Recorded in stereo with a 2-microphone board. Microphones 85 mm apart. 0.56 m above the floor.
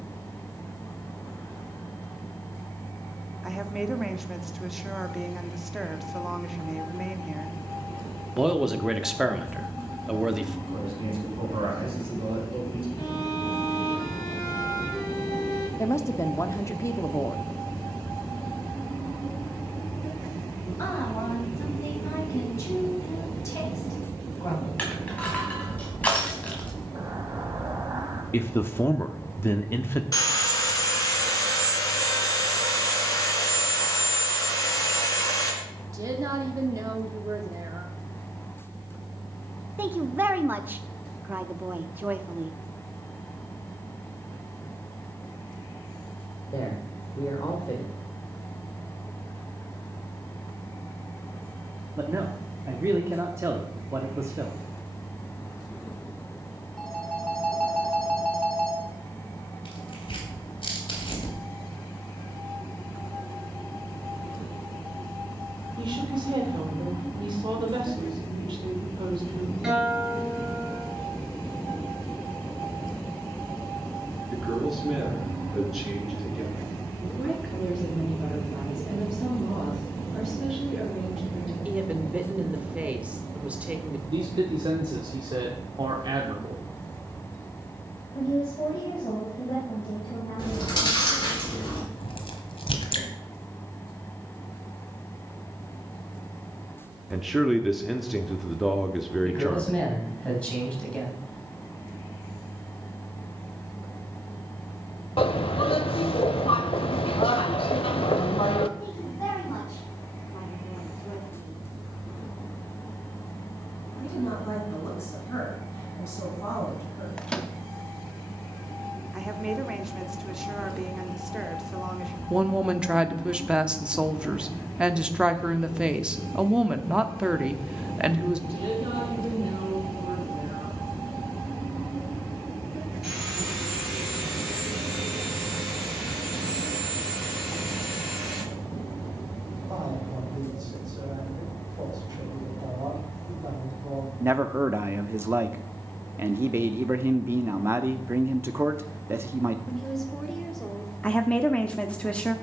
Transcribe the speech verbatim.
I have made arrangements to assure our being undisturbed so long as you may remain here. Boyle was a great experimenter, a worthy... Closed against the over our eyes as the bullet opened. There must have been one hundred people aboard. I want something I can chew and taste. Grumble. If the former, then infant... Did not even know you were there. Thank you very much, cried the boy joyfully. There, we are all fitted. But no, I really cannot tell you what it was filmed. He shook his head, however. He saw the vessels in which they proposed to embark. The girl's manner had changed again. The bright colors of many butterflies and of some moths are specially arranged for... He had been bitten in the face and was taking... These pithy sentences, he said, are admirable. When he was forty years old, he went one day to a mountain. And surely this instinct of the dog is very charming. The girl's manner had changed again. Thank you very much, cried the boy joyfully. We did not like the looks of her, and so followed her. I have made arrangements to assure our being undisturbed so long as you... One woman tried to push past the soldiers and to strike her in the face. A woman, not thirty, and who was... Did not even know you were there. Never heard I of his like. And he bade Ibrahim bin al-Mahdi bring him to court, that he might... When he was forty years old... I have made arrangements to assure...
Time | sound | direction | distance
3.4 | a woman speaking | 5° right (ahead or behind) | 0.9 m
8.3 | a man speaking | 5° right (ahead or behind) | 0.9 m
10.7 | a man speaking | 75° right (ahead or behind) | 5 m
13.0 | a violin | 45° left (ahead or behind) | 1.9 m
15.8 | a woman speaking | 30° left (ahead or behind) | 0.7 m
20.8 | a woman speaking | 35° left (ahead or behind) | 3.5 m
24.8 | crushing | 15° left (ahead or behind) | 3 m
26.9 | an explosion | 35° right (ahead or behind) | 1.9 m
28.3 | a man speaking | 25° left (ahead or behind) | 0.7 m
30.1 | sawing | 40° left (ahead or behind) | 2.5 m
35.9 | a woman speaking | 35° right (ahead or behind) | 1.0 m
39.8 | a woman speaking | 20° right (ahead or behind) | 0.6 m
46.5 | a man speaking | 35° left (ahead or behind) | 1.7 m
52.0 | a man speaking | 30° right (ahead or behind) | 1.0 m
56.8 | a phone ringing | 5° left (ahead or behind) | 2.5 m
59.6 | tearing paper | 65° left (ahead or behind) | 3 m
65.8 | a woman speaking | 55° right (ahead or behind) | 2 m
69.6 | a guitar | 5° right (ahead or behind) | 3.5 m
74.3 | a man speaking | centre (ahead or behind) | 6.5 m
77.1 | a woman speaking | centre (ahead or behind) | 6.5 m
81.6 | a woman speaking | 15° right (ahead or behind) | 1.5 m
84.1 | a man speaking | 55° right (ahead or behind) | 1.1 m
88.2 | a woman speaking | 55° left (ahead or behind) | 3 m
90.4 | chewing | 50° left (ahead or behind) | 5.5 m
91.9 | a crack | 80° left | 1.5 m
97.1 | a man speaking | centre (ahead or behind) | 0.7 m
99.2 | a man speaking | 15° left (ahead or behind) | 3 m
105.2 | a bird | 75° left (ahead or behind) | 0.5 m
108.8 | a woman speaking | 30° left (ahead or behind) | 5.5 m
114.0 | a woman speaking | 30° left (ahead or behind) | 4 m
117.2 | a microwave | 10° left (ahead or behind) | 0.7 m
119.1 | a woman speaking | 5° right (ahead or behind) | 1.1 m
122.3 | a woman speaking | 10° right (ahead or behind) | 0.7 m
128.5 | a woman speaking | 80° right | 5 m
133.0 | sawing | 5° right (ahead or behind) | 5.5 m
139.7 | a man speaking | 45° right (ahead or behind) | 4 m
144.2 | a man speaking | 25° right (ahead or behind) | 0.7 m
149.7 | a woman speaking | 5° left (ahead or behind) | 1.6 m
151.0 | a woman speaking | 10° left (ahead or behind) | 0.7 m